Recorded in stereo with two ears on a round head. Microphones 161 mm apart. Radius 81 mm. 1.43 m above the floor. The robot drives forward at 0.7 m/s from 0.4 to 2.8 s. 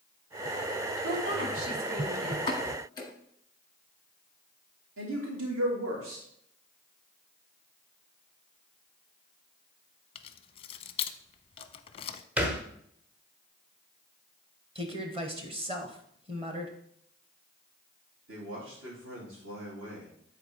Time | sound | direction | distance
1.0 | a woman speaking | 75° right (ahead or behind) | 3.5 m
2.5 | a pop | 25° left (ahead or behind) | 1.7 m
5.0 | a woman speaking | 85° right | 2.5 m
10.2 | keys jangling | 30° left (ahead or behind) | 0.5 m
12.4 | a thud | 10° right (ahead or behind) | 1.2 m
14.8 | a woman speaking | 30° right (ahead or behind) | 1.0 m
18.3 | a man speaking | 85° right | 3 m